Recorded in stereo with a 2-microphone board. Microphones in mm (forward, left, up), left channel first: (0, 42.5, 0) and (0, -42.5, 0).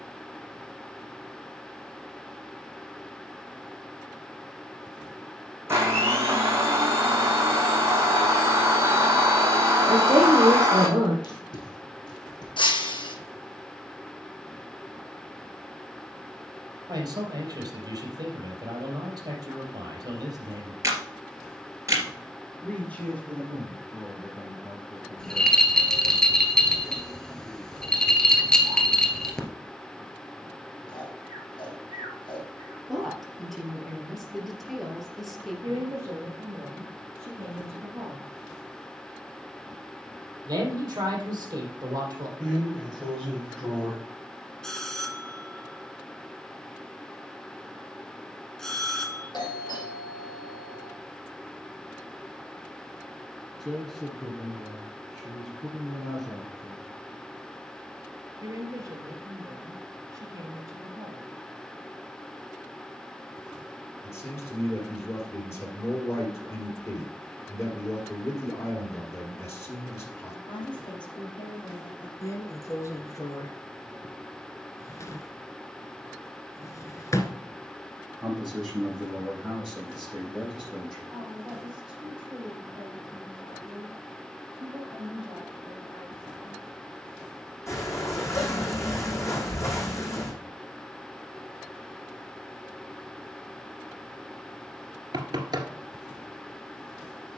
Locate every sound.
5.7 s a blender: 30° right (ahead or behind), 3 m
9.9 s a woman speaking: 55° right (ahead or behind), 4.5 m
11.2 s tape being pulled: 60° left (ahead or behind), 4 m
12.6 s breaking glass: 85° left, 1.0 m
16.9 s a man speaking: 50° right (ahead or behind), 4 m
20.8 s a camera shutter: 40° right (ahead or behind), 2.5 m
22.6 s a man speaking: 20° left (ahead or behind), 4 m
25.2 s a rattle: 10° left (ahead or behind), 1.9 m
30.9 s snoring: 70° left (ahead or behind), 5 m
32.9 s a woman speaking: centre (ahead or behind), 3 m
35.6 s a woman speaking: 30° right (ahead or behind), 4.5 m
40.5 s a man speaking: 45° right (ahead or behind), 4.5 m
42.4 s a drawer: 5° left (ahead or behind), 5 m
44.6 s a bell: 5° left (ahead or behind), 1.7 m
49.3 s a doorbell: 60° left (ahead or behind), 4 m
53.6 s a man speaking: 5° left (ahead or behind), 2.0 m
58.4 s a woman speaking: 40° right (ahead or behind), 2 m
64.0 s a man speaking: 30° left (ahead or behind), 3.5 m
70.5 s a woman speaking: 70° left (ahead or behind), 3.5 m
72.2 s a drawer: 40° left (ahead or behind), 1.3 m
78.2 s a man speaking: 5° right (ahead or behind), 6 m
81.1 s a woman speaking: 10° right (ahead or behind), 6.5 m
87.7 s breathing: 40° left (ahead or behind), 3 m
95.1 s knocking: 60° right (ahead or behind), 1.6 m